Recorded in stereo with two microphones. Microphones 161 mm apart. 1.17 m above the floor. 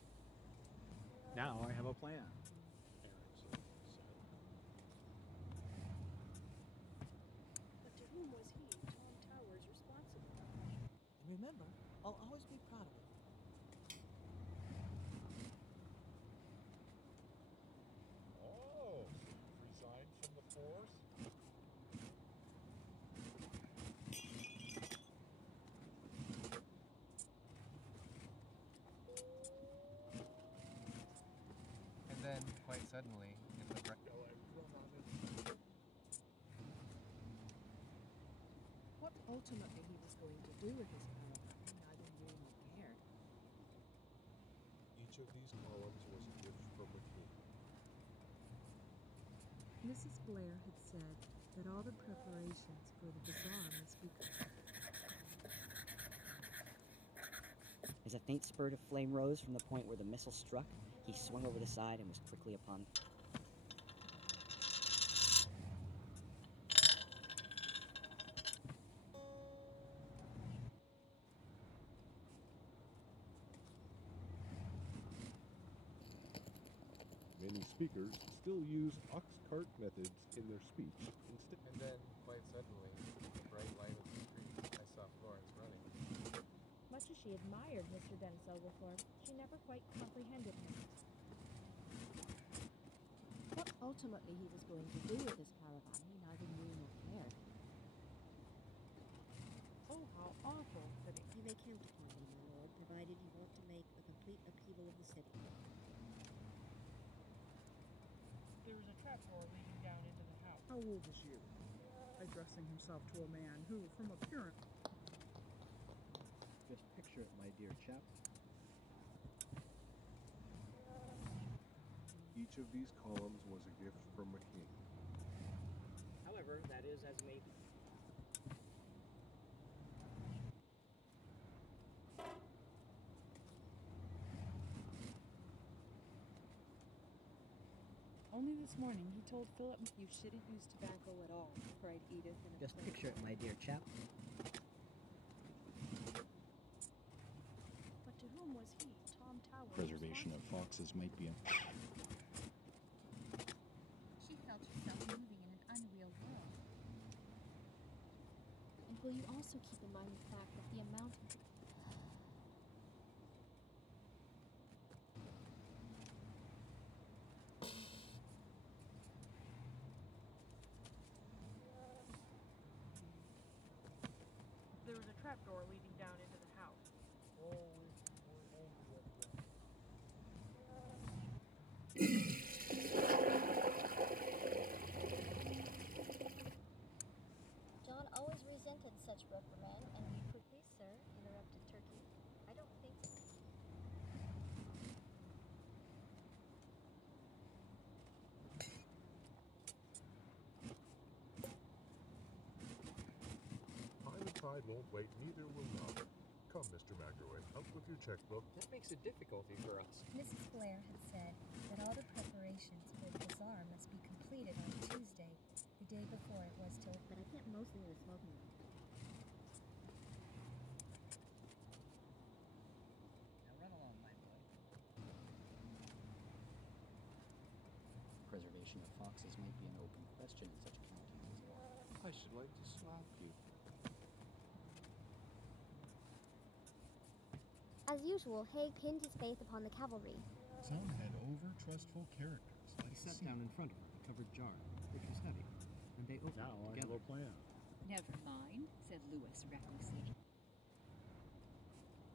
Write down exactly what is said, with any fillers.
Now I have a plan. But to whom was he, Tom Towers, responsible? And remember, I'll always be proud of it. Oh, resigned from the force? Then, quite suddenly, in the break. What ultimately he was going to do with his power, neither knew nor cared. Each of these columns was a gift from the king. Missus Blair had said that all the preparations for the bazaar must be complete. As a faint spurt of flame rose from the point where the missile struck, he swung over the side and was quickly upon. Many speakers still use ox cart methods in their speech instead. And then, quite suddenly, in the bright light of the street, I saw Florence running. Much as she admired Mister Dennis Oglethorpe, she never quite comprehended him. What ultimately he was going to do with his caravan, he neither knew nor cared. Oh, how awful! But you may count upon me, my lord, provided you want to make a complete upheaval of the city. There was a trapdoor leading down into the house. How old is you? Addressing himself to a man who, from appearance... Just picture it, my dear chap. Each of these columns was a gift from a king. However, that is as may be. Only this morning he told Philip, "You shouldn't use tobacco at all," cried Edith. In a Just place. Picture it, my dear chap. But to whom was he, Tom Towers? Preservation of foxes might be a... She felt herself moving in an unreal world. And will you also keep in mind the fact that the amount of... There was a trapdoor leading down into the house. Oh, John always resented such reprimand, and you quickly, sir, interrupted Turkey. I don't think... Tide won't wait, neither will not. Come, Mister McElroy, out with your checkbook. That makes a difficulty for us. Missus Blair had said that all the preparations for the bazaar must be completed on Tuesday, the day before it was to... But I can't mostly hear the smoking. Now run along, my boy. Preservation of foxes might be an open question in such a county as ours. I should like to slap you. As usual, Haig pinned his faith upon the cavalry. Some had over-trustful characters. He sat down in front of her, a covered jar, which was heavy, and they opened now it together. Plan. Never mind, said Lewis recklessly.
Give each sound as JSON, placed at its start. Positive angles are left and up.
{"t": 1.3, "sound": "a man speaking", "side_deg": -10}
{"t": 7.8, "sound": "a woman speaking", "side_deg": 70}
{"t": 11.2, "sound": "a man speaking", "side_deg": 35}
{"t": 13.9, "sound": "a snare drum", "side_deg": -60}
{"t": 18.3, "sound": "a man speaking", "side_deg": -50}
{"t": 24.1, "sound": "dishes clattering", "side_deg": 45}
{"t": 29.1, "sound": "an explosion", "side_deg": -65}
{"t": 32.1, "sound": "a man speaking", "side_deg": 0}
{"t": 34.0, "sound": "a man speaking", "side_deg": -70}
{"t": 39.0, "sound": "a woman speaking", "side_deg": 75}
{"t": 45.0, "sound": "a man speaking", "side_deg": 45}
{"t": 49.8, "sound": "a woman speaking", "side_deg": -20}
{"t": 53.2, "sound": "writing", "side_deg": -10}
{"t": 58.0, "sound": "a man speaking", "side_deg": -40}
{"t": 63.0, "sound": "a dropped coin", "side_deg": 40}
{"t": 69.1, "sound": "a guitar", "side_deg": -40}
{"t": 76.0, "sound": "chewing", "side_deg": 35}
{"t": 77.4, "sound": "a man speaking", "side_deg": -50}
{"t": 81.7, "sound": "a man speaking", "side_deg": 30}
{"t": 86.9, "sound": "a woman speaking", "side_deg": 50}
{"t": 93.6, "sound": "a woman speaking", "side_deg": 30}
{"t": 99.9, "sound": "a woman speaking", "side_deg": 65}
{"t": 101.3, "sound": "a woman speaking", "side_deg": -45}
{"t": 108.6, "sound": "a woman speaking", "side_deg": -50}
{"t": 110.7, "sound": "a woman speaking", "side_deg": 15}
{"t": 114.6, "sound": "footsteps", "side_deg": -25}
{"t": 116.7, "sound": "a man speaking", "side_deg": -60}
{"t": 122.3, "sound": "a man speaking", "side_deg": 5}
{"t": 126.2, "sound": "a man speaking", "side_deg": 70}
{"t": 132.2, "sound": "knocking", "side_deg": -5}
{"t": 138.3, "sound": "a woman speaking", "side_deg": -55}
{"t": 140.0, "sound": "a woman speaking", "side_deg": 50}
{"t": 142.6, "sound": "a man speaking", "side_deg": -75}
{"t": 148.1, "sound": "a woman speaking", "side_deg": 0}
{"t": 149.7, "sound": "a man speaking", "side_deg": 50}
{"t": 151.4, "sound": "a zipper", "side_deg": 50}
{"t": 154.2, "sound": "a woman speaking", "side_deg": -85}
{"t": 158.9, "sound": "a woman speaking", "side_deg": 35}
{"t": 161.5, "sound": "a whoosh", "side_deg": 25}
{"t": 167.6, "sound": "a snare drum", "side_deg": 35}
{"t": 174.8, "sound": "a woman speaking", "side_deg": 10}
{"t": 177.4, "sound": "a man speaking", "side_deg": 30}
{"t": 181.9, "sound": "a toilet flushing", "side_deg": -60}
{"t": 187.8, "sound": "a woman speaking", "side_deg": 30}
{"t": 190.5, "sound": "a woman speaking", "side_deg": 5}
{"t": 193.0, "sound": "a dropped coin", "side_deg": -70}
{"t": 198.6, "sound": "breaking glass", "side_deg": -70}
{"t": 201.4, "sound": "a clink", "side_deg": 30}
{"t": 204.0, "sound": "a man speaking", "side_deg": 25}
{"t": 208.6, "sound": "a man speaking", "side_deg": 60}
{"t": 210.1, "sound": "a woman speaking", "side_deg": -70}
{"t": 217.1, "sound": "a woman speaking", "side_deg": 5}
{"t": 223.4, "sound": "a man speaking", "side_deg": -70}
{"t": 228.2, "sound": "a man speaking", "side_deg": -30}
{"t": 232.0, "sound": "a man speaking", "side_deg": -35}
{"t": 237.9, "sound": "a woman speaking", "side_deg": 25}
{"t": 240.6, "sound": "a man speaking", "side_deg": -60}
{"t": 242.9, "sound": "a man speaking", "side_deg": 60}
{"t": 246.3, "sound": "a man speaking", "side_deg": 30}
{"t": 247.8, "sound": "a woman speaking", "side_deg": -65}